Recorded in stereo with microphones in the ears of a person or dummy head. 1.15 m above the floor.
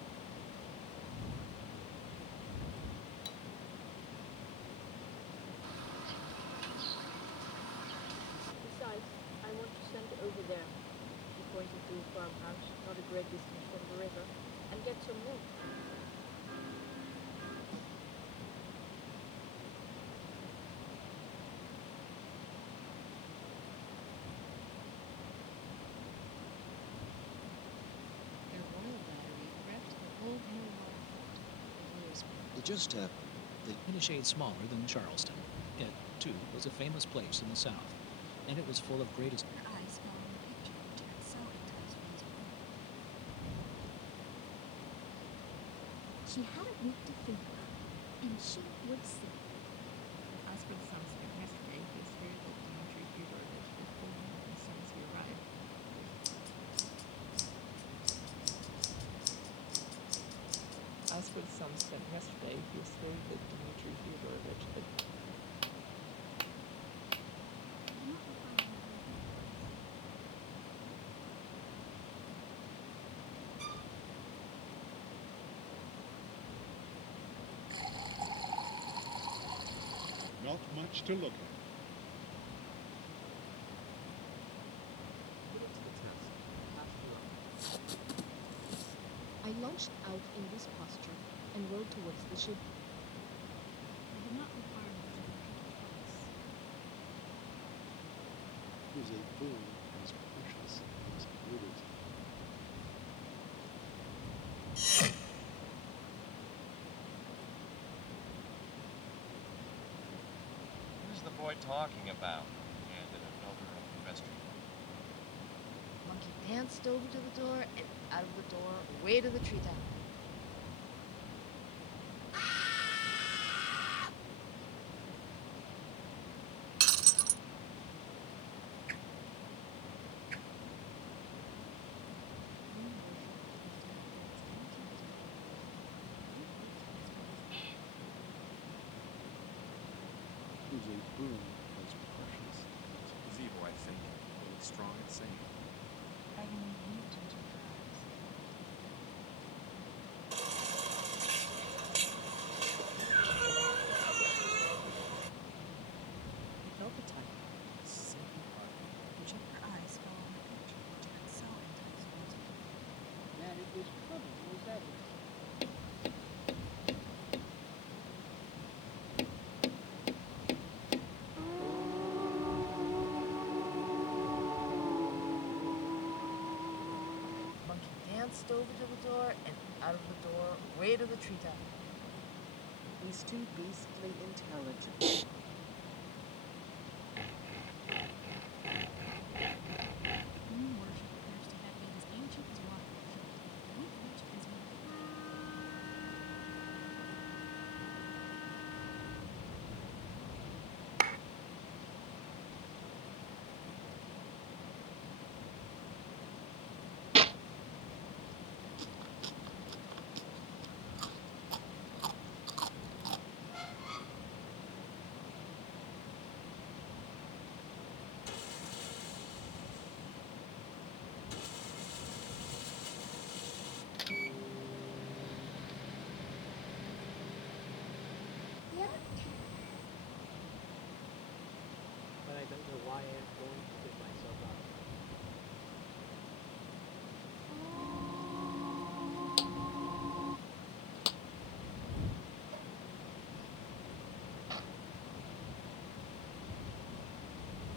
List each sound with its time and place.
3.2 s cutlery clinking: 20° left (ahead or behind)
5.6 s a bird: 80° right
8.6 s a woman speaking: 25° left (ahead or behind)
15.6 s a piano: 50° right (ahead or behind)
17.7 s a snare drum: 55° right (ahead or behind)
28.5 s a woman speaking: 45° right (ahead or behind)
32.5 s a man speaking: 15° left (ahead or behind)
33.9 s a man speaking: 65° left (ahead or behind)
39.5 s a woman speaking: 70° right (ahead or behind)
46.3 s a woman speaking: 85° left
50.5 s a woman speaking: 35° right (ahead or behind)
56.2 s scissors: 75° left (ahead or behind)
61.1 s a woman speaking: 25° right (ahead or behind)
65.0 s a clap: 30° right (ahead or behind)
67.9 s a woman speaking: 70° right (ahead or behind)
73.6 s a violin: 50° right (ahead or behind)
77.7 s a running tap: 20° right (ahead or behind)
80.4 s a man speaking: 40° right (ahead or behind)
85.5 s a man speaking: 75° right (ahead or behind)
87.3 s tape being pulled: 50° left (ahead or behind)
89.4 s a woman speaking: 20° right (ahead or behind)
94.1 s a woman speaking: 40° left (ahead or behind)
98.9 s a man speaking: 40° left (ahead or behind)
104.8 s a thud: 45° left (ahead or behind)
111.0 s a man speaking: centre (ahead or behind)
116.0 s a woman speaking: 60° left (ahead or behind)
122.3 s a scream: 75° left (ahead or behind)
126.8 s breaking glass: 70° right (ahead or behind)
128.9 s a whoosh: 40° right (ahead or behind)
132.7 s a woman speaking: 65° right (ahead or behind)
137.5 s whispering: 10° right (ahead or behind)
140.7 s a man speaking: 40° left (ahead or behind)
143.3 s a man speaking: 60° left (ahead or behind)
146.4 s a woman speaking: centre (ahead or behind)
150.3 s a baby crying: 30° right (ahead or behind)
156.7 s a man speaking: 30° right (ahead or behind)
159.5 s a woman speaking: 60° right (ahead or behind)
163.4 s a man speaking: 5° left (ahead or behind)
165.6 s tapping: 35° left (ahead or behind)
171.4 s singing: 10° right (ahead or behind)
177.6 s a woman speaking: 65° left (ahead or behind)
183.0 s a woman speaking: 10° right (ahead or behind)
185.0 s typing on a keyboard: 25° right (ahead or behind)
187.2 s sawing: 15° right (ahead or behind)
190.5 s a woman speaking: 60° left (ahead or behind)
194.8 s a flute: 90° left
201.0 s a clap: 40° right (ahead or behind)
207.2 s a clap: 35° right (ahead or behind)
208.8 s chewing: 60° right (ahead or behind)
213.5 s a squeak: centre (ahead or behind)
218.3 s sawing: 55° left (ahead or behind)
223.9 s a microwave: 5° right (ahead or behind)
228.7 s a child speaking: 50° left (ahead or behind)
232.3 s a man speaking: 15° left (ahead or behind)
237.5 s singing: 15° right (ahead or behind)
239.4 s a drawer: 50° left (ahead or behind)
242.5 s a cupboard door: 45° right (ahead or behind)
244.5 s a clap: 20° right (ahead or behind)